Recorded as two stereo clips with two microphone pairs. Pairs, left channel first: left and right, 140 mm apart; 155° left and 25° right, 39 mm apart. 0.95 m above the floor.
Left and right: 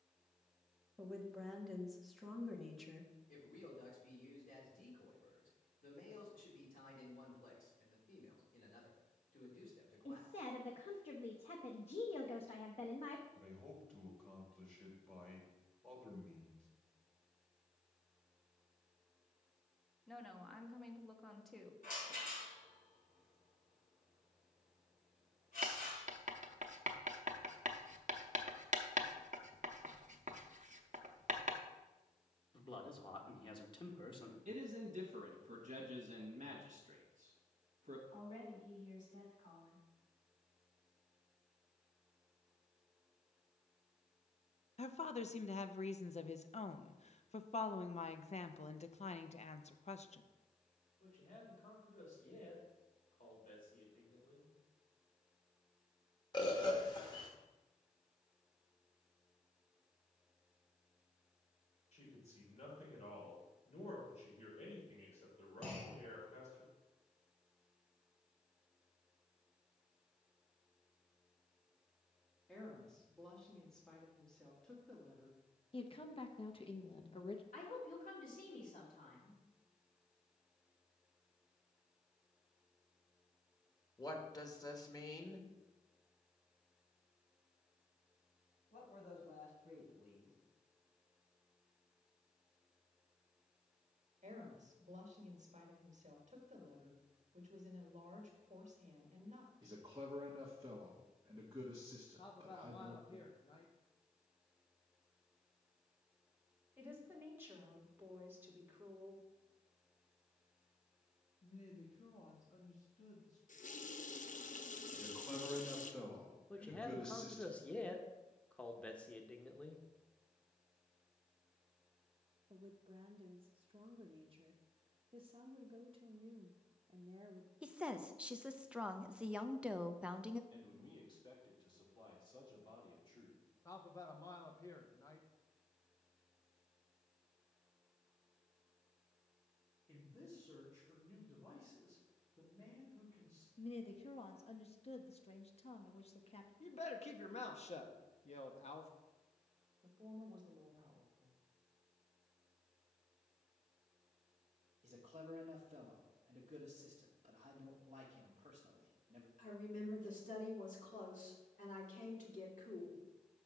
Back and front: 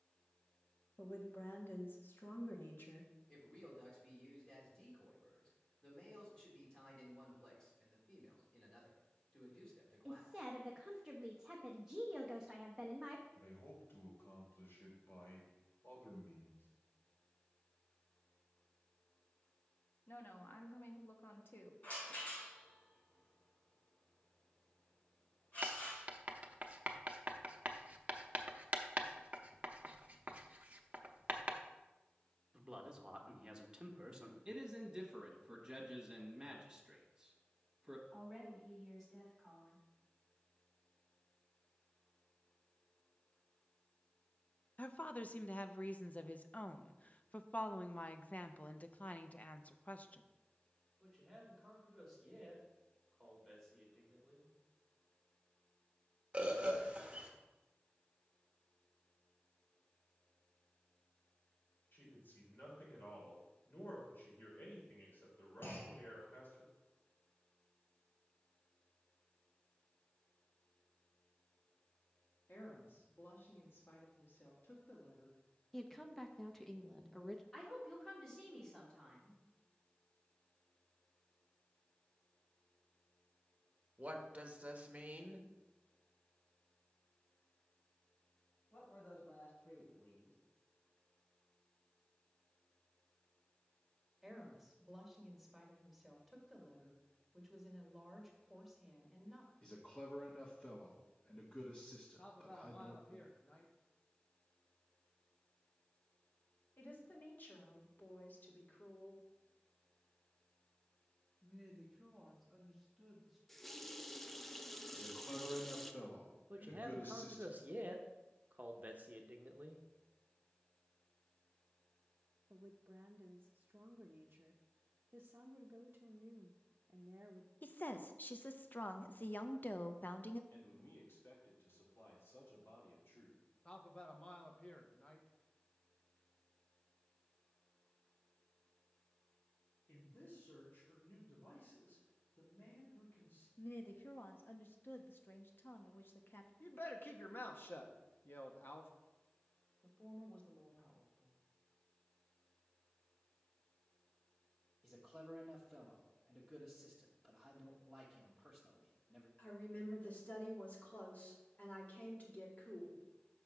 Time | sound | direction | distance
1.0 | a woman speaking | straight behind | 1.4 m
3.3 | a man speaking | 90° left | 2.5 m
10.1 | a woman speaking | 55° left | 0.7 m
13.3 | a man speaking | 175° left | 3 m
20.1 | a woman speaking | straight behind | 1.1 m
21.8 | a rattle | 110° left | 4 m
25.6 | writing | 70° right | 0.7 m
32.5 | a man speaking | 45° left | 1.3 m
34.5 | a man speaking | 80° right | 1.3 m
38.1 | a woman speaking | 70° left | 3.5 m
44.8 | a woman speaking | 110° left | 0.5 m
51.0 | a man speaking | 70° left | 3 m
56.3 | a bird | 35° left | 1.2 m
61.9 | a man speaking | 125° left | 4 m
65.6 | a clunk | 170° left | 3.5 m
72.5 | a woman speaking | 175° left | 2.0 m
75.7 | a woman speaking | 75° left | 0.8 m
77.5 | a woman speaking | 80° left | 2.5 m
84.0 | a woman speaking | 30° left | 1.1 m
88.7 | a man speaking | 115° left | 4.5 m
94.2 | a woman speaking | 110° right | 1.7 m
99.6 | a man speaking | 150° right | 1.1 m
102.2 | a man speaking | 110° left | 0.8 m
106.8 | a woman speaking | 165° right | 1.9 m
111.4 | a woman speaking | 65° left | 1.4 m
113.5 | a running tap | 70° left | 0.5 m
114.9 | a man speaking | 175° left | 1.9 m
116.5 | a man speaking | 10° left | 0.8 m
122.5 | a woman speaking | 50° right | 0.6 m
127.6 | a woman speaking | 170° right | 0.6 m
130.5 | a man speaking | 145° left | 2.5 m
133.7 | a man speaking | 125° left | 0.8 m
139.9 | a man speaking | 160° left | 2.5 m
143.6 | a woman speaking | 130° left | 0.9 m
146.6 | a man speaking | 130° left | 0.9 m
149.8 | a woman speaking | 145° right | 1.7 m
154.8 | a man speaking | 115° right | 1.3 m
159.4 | a woman speaking | 110° left | 2 m